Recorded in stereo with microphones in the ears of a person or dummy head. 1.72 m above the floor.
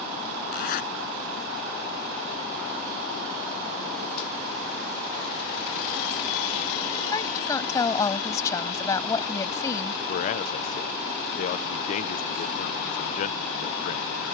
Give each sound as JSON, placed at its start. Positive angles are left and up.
{"t": 0.5, "sound": "a zipper", "side_deg": 60}
{"t": 7.1, "sound": "a woman speaking", "side_deg": 25}
{"t": 10.1, "sound": "a man speaking", "side_deg": 35}